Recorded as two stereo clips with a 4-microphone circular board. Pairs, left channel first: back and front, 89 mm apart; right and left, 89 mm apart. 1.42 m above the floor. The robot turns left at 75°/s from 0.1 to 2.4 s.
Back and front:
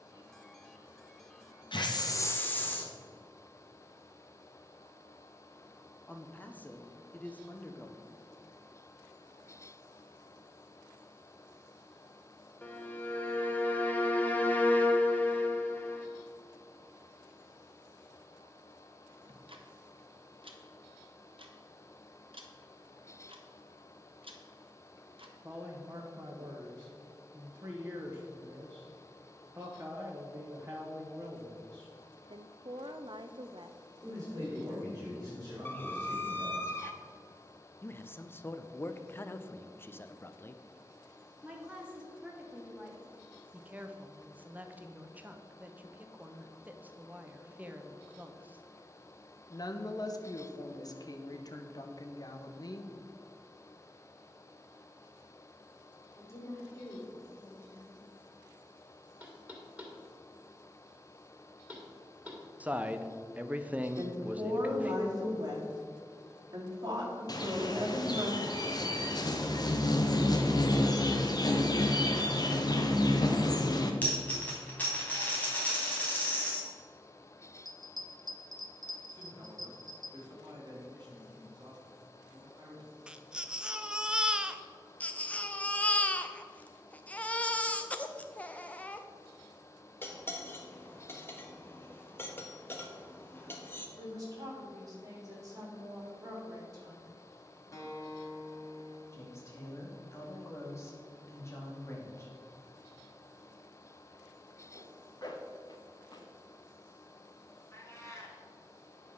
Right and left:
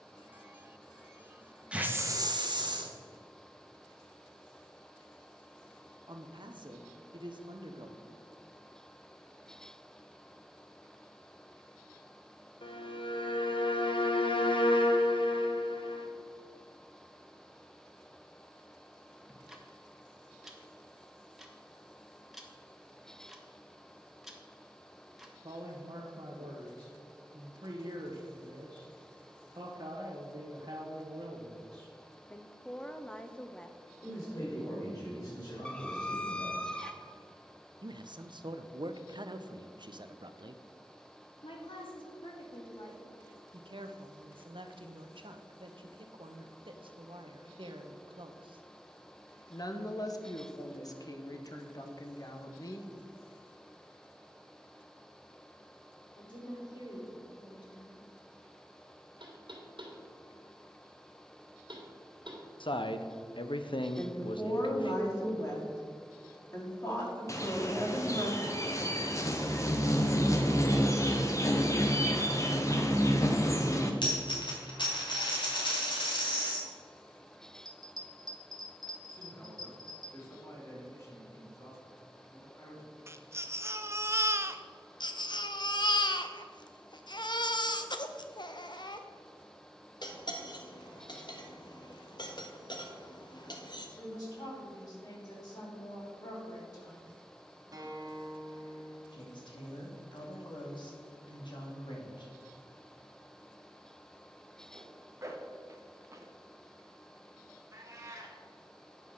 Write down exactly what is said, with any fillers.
On the passive, it is undergoing. Following mark my words, in three years from this, Hawkeye will be the howling wilderness. And Cora lies away. Who has played the organ, Judy, since your uncle was taken ill? You have some sort of work cut out for you, she said abruptly. My glass is perfectly light. Be careful in selecting your chunk that you pick one that fits the wire fairly close. None the less beautiful, Miss King, returned Duncan gallantly. I did not hear you, Side, everything and was four lies wept, and thought until every month. We must talk of these things at some more appropriate time. James Taylor, Elma Gross, and John Grange.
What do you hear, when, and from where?
1.7 s a hiss: 165° left, 1.1 m; by 2.9 s 115° left, 1.1 m
6.1 s a man speaking: 110° left, 0.9 m
12.6 s a violin: 110° right, 0.9 m
19.2 s ticking: 5° left, 1.1 m
25.4 s a man speaking: 65° left, 1.2 m
32.3 s a woman speaking: 15° right, 0.7 m
34.0 s a man speaking: 45° right, 3.5 m
35.6 s a squeak: 155° right, 0.9 m
37.8 s a man speaking: 120° left, 0.6 m
41.4 s a woman speaking: 75° right, 2 m
43.5 s a woman speaking: 75° left, 0.9 m
49.5 s a woman speaking: 135° right, 0.8 m
56.2 s a woman speaking: 120° right, 4 m
59.2 s knocking: 75° left, 2 m
62.6 s a man speaking: 70° right, 0.7 m
64.0 s a woman speaking: 40° right, 2.5 m
67.3 s a bird: 140° right, 1.0 m
74.0 s a dropped coin: 110° right, 3 m
77.7 s a bell: 45° left, 0.9 m
79.1 s a man speaking: 35° right, 3 m
83.1 s a baby crying: 75° left, 0.5 m
85.0 s a baby crying: 105° right, 0.6 m
90.0 s cutlery clinking: 120° right, 1.2 m
94.0 s a woman speaking: 50° right, 4 m
97.7 s a guitar: 135° left, 2 m
99.1 s a woman speaking: 120° right, 2.5 m
104.8 s a zipper: 145° left, 1.2 m
107.7 s a cat meowing: 135° left, 1.7 m